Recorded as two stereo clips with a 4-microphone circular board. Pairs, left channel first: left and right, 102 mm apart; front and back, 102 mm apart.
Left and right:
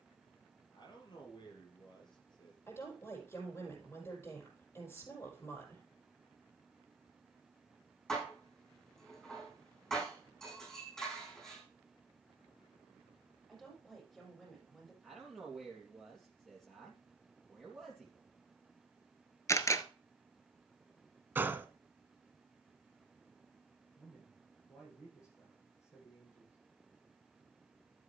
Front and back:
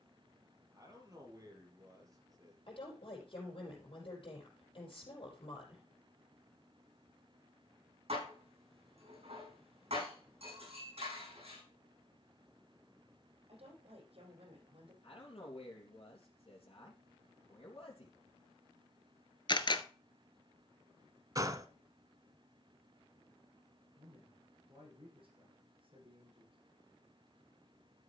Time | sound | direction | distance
0.7 | a man speaking | 125° left | 4 m
2.7 | a woman speaking | 30° left | 6 m
8.1 | dishes clattering | 175° left | 7.5 m
13.5 | a woman speaking | 175° left | 6.5 m
15.0 | a man speaking | 5° left | 3.5 m
19.5 | a camera shutter | 35° left | 0.8 m
21.4 | a gunshot | 150° right | 0.7 m
24.0 | a man speaking | 150° left | 8.5 m